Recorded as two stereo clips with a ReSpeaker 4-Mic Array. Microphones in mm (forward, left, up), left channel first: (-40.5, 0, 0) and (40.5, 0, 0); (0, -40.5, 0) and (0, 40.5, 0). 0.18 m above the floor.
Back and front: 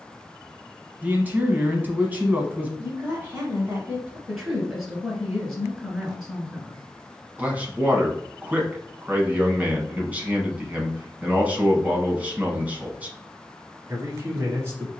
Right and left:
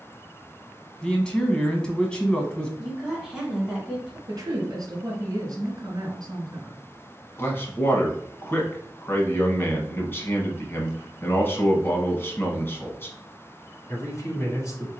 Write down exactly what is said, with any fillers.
The interior into which he looked was... You got Hamlet that big. The truth as to what he is may come out sometime. Glass of water, quick, cried the young man, and it was handed to him, and also a bottle of smelling salts. Every few minutes, the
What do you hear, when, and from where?
1.0 s a man speaking: 25° right, 1.1 m
2.8 s a woman speaking: 5° right, 1.7 m
4.3 s a woman speaking: 80° left, 1.5 m
7.4 s a man speaking: 55° right, 1.2 m
13.9 s a man speaking: 50° right, 1.9 m